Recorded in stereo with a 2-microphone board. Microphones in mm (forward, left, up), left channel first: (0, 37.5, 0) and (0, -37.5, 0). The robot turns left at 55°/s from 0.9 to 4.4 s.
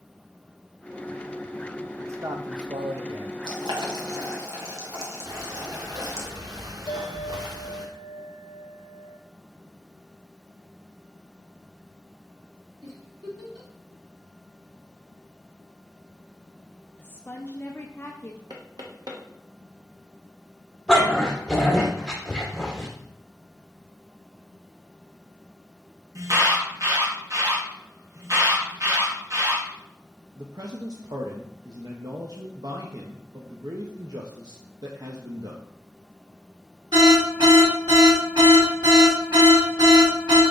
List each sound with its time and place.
2.0 s a man speaking: 35° right, 0.7 m; by 3.3 s 110° right, 0.7 m
3.4 s boiling: 80° right, 1.7 m; by 6.2 s 50° right (ahead or behind), 1.7 m
5.2 s breathing: 60° right (ahead or behind), 1.1 m
6.9 s a bell: 80° left, 0.8 m
12.8 s a giggle: 70° right (ahead or behind), 2.5 m
17.0 s a woman speaking: 25° left (ahead or behind), 0.6 m
18.5 s knocking: 65° right (ahead or behind), 1.2 m
20.9 s a dog barking: 10° left (ahead or behind), 2 m
26.1 s an alarm: 50° right (ahead or behind), 1.9 m
30.4 s a man speaking: 60° right (ahead or behind), 0.8 m
36.9 s an alarm: 80° right, 3.5 m